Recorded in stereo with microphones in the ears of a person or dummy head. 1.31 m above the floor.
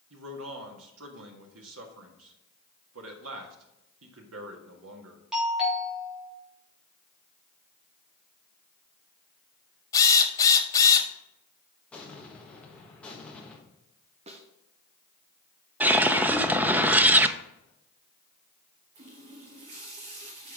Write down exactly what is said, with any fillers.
He rode on, struggling with his sufferings, but at last he could bear it no longer.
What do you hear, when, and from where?
0.1 s a man speaking: 80° right, 1.6 m
5.3 s a doorbell: 5° right (ahead or behind), 3.5 m
9.9 s a drill: 20° left (ahead or behind), 1.1 m
11.9 s an explosion: 5° left (ahead or behind), 1.3 m
14.3 s a snare drum: 35° right (ahead or behind), 0.7 m
15.8 s a whoosh: 10° right (ahead or behind), 0.6 m
18.9 s a running tap: 35° right (ahead or behind), 0.8 m